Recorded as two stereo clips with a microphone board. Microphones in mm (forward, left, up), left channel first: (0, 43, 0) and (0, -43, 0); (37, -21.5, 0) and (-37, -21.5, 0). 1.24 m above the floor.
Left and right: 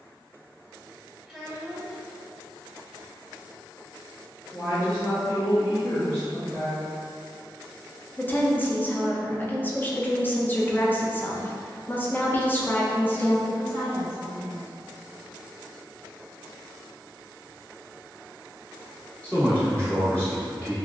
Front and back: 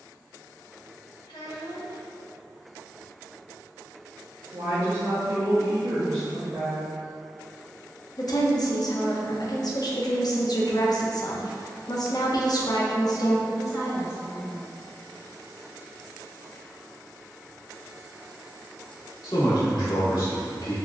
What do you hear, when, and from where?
1.3 s a child speaking: straight ahead, 1.2 m
4.5 s a woman speaking: 165° left, 1.0 m
8.2 s a woman speaking: 25° left, 0.5 m
13.5 s a woman speaking: 145° left, 1.8 m
19.2 s a man speaking: 10° left, 0.9 m